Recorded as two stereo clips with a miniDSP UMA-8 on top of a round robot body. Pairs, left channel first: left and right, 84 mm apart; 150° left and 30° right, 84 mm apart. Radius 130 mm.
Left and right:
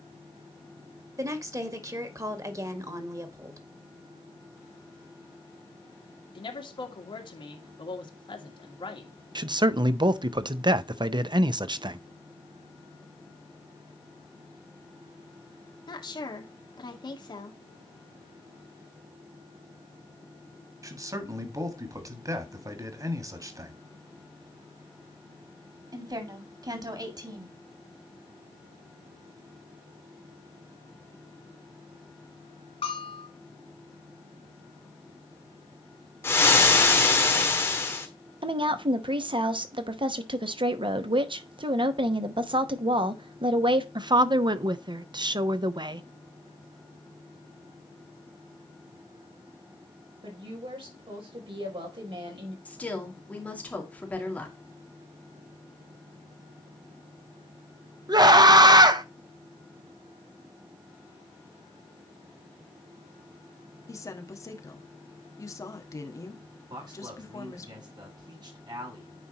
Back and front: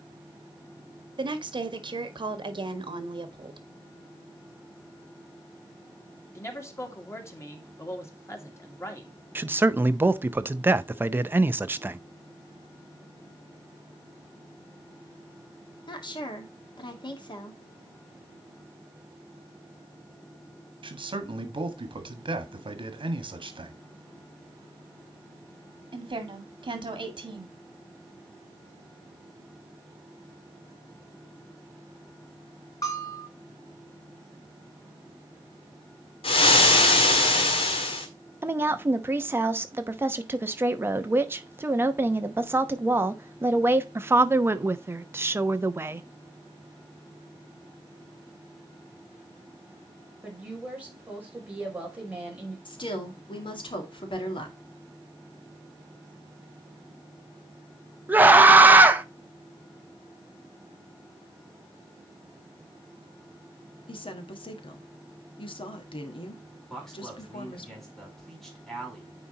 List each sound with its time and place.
1.2 s a woman speaking: 45° right, 1.5 m
6.3 s a man speaking: 95° left, 1.9 m
9.3 s a man speaking: 95° right, 0.7 m
15.9 s a woman speaking: 120° left, 1.7 m
20.8 s a man speaking: 45° right, 1.7 m
25.9 s a woman speaking: 50° right, 2.0 m
32.8 s a bell: 95° left, 2 m
36.2 s frying: 155° left, 1.5 m
38.4 s a woman speaking: 95° right, 1.0 m
44.0 s a woman speaking: 90° right, 0.8 m
50.2 s a woman speaking: 105° right, 4.5 m
52.6 s a woman speaking: 160° left, 2 m
58.1 s a scream: 95° right, 1.2 m
63.9 s a woman speaking: 140° left, 1.4 m
66.7 s a man speaking: 125° right, 4 m